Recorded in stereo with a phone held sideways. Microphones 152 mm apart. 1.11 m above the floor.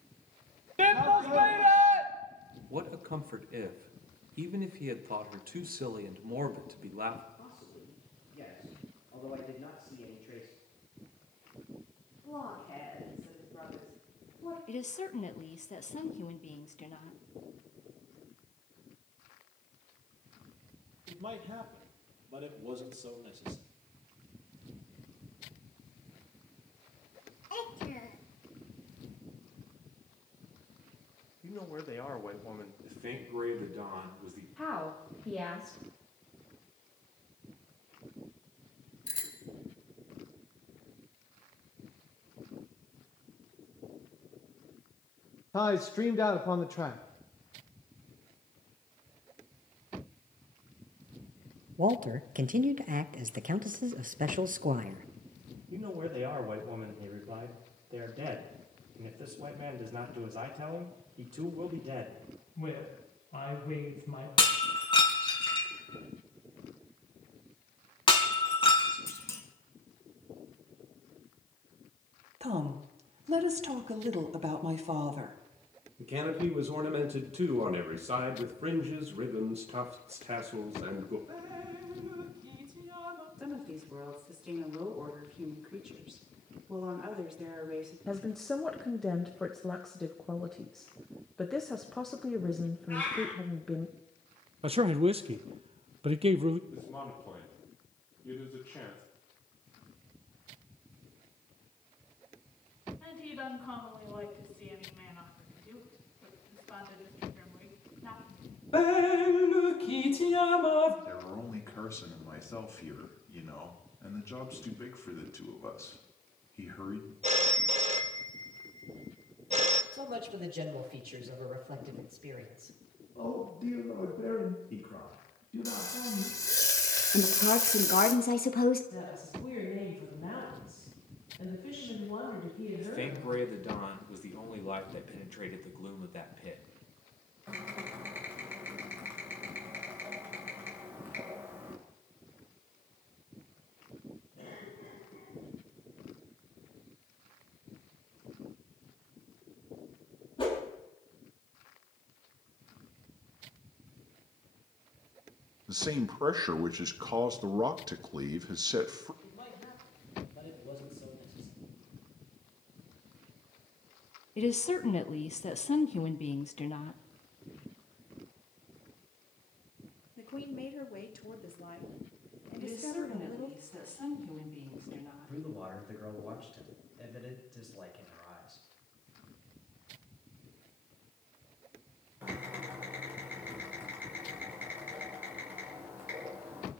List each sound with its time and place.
0.8 s a shout: 55° right (ahead or behind), 1.0 m
2.7 s a man speaking: 75° right (ahead or behind), 1.6 m
7.3 s a man speaking: 80° left, 4 m
12.2 s a woman speaking: 30° left (ahead or behind), 3.5 m
14.7 s a woman speaking: 50° left (ahead or behind), 1.0 m
21.1 s a man speaking: 50° right (ahead or behind), 2.5 m
27.5 s a child speaking: 65° left (ahead or behind), 1.0 m
31.4 s a man speaking: 20° left (ahead or behind), 1.4 m
32.8 s a man speaking: 65° right (ahead or behind), 2 m
34.6 s a woman speaking: centre (ahead or behind), 2.5 m
39.1 s a bicycle bell: 45° left (ahead or behind), 4 m
45.5 s a man speaking: 20° left (ahead or behind), 0.8 m
51.8 s a man speaking: 60° right (ahead or behind), 0.9 m
55.7 s a man speaking: 45° right (ahead or behind), 2.5 m
62.5 s a woman speaking: 85° left, 5.5 m
64.4 s breaking glass: 35° left (ahead or behind), 3.5 m
69.1 s a clunk: 15° left (ahead or behind), 1.3 m
72.4 s a woman speaking: 45° right (ahead or behind), 2.0 m
76.0 s a man speaking: 45° right (ahead or behind), 1.6 m
81.3 s dripping: 30° right (ahead or behind), 1.4 m
83.4 s a woman speaking: 5° right (ahead or behind), 10 m
88.1 s a woman speaking: 5° left (ahead or behind), 1.2 m
92.9 s a cat meowing: 10° left (ahead or behind), 6 m
94.6 s a man speaking: 40° right (ahead or behind), 0.5 m
96.7 s a man speaking: 15° left (ahead or behind), 2.5 m
103.0 s a woman speaking: 10° left (ahead or behind), 9.5 m
108.7 s dripping: 40° left (ahead or behind), 1.3 m
111.0 s a man speaking: 20° left (ahead or behind), 3 m
117.2 s a phone ringing: 50° right (ahead or behind), 0.8 m
119.9 s a man speaking: 75° right (ahead or behind), 3.5 m
123.2 s a man speaking: 70° left (ahead or behind), 3.5 m
125.7 s frying: 20° left (ahead or behind), 1.3 m
127.1 s a woman speaking: 85° left, 1.2 m
128.9 s a woman speaking: 85° left, 7.5 m
132.8 s a man speaking: 50° left (ahead or behind), 1.9 m
137.5 s typing on a keyboard: 15° right (ahead or behind), 3.5 m
144.4 s a cough: 90° left, 10 m
150.4 s a whoosh: 35° left (ahead or behind), 5.5 m
155.7 s a man speaking: 25° right (ahead or behind), 0.9 m
159.2 s a man speaking: 85° left, 8 m
164.4 s a woman speaking: 50° left (ahead or behind), 0.7 m
170.2 s a woman speaking: 70° left (ahead or behind), 1.8 m
172.6 s a woman speaking: 10° left (ahead or behind), 7.5 m
175.3 s a man speaking: centre (ahead or behind), 4.5 m
182.2 s typing on a keyboard: 15° right (ahead or behind), 5.5 m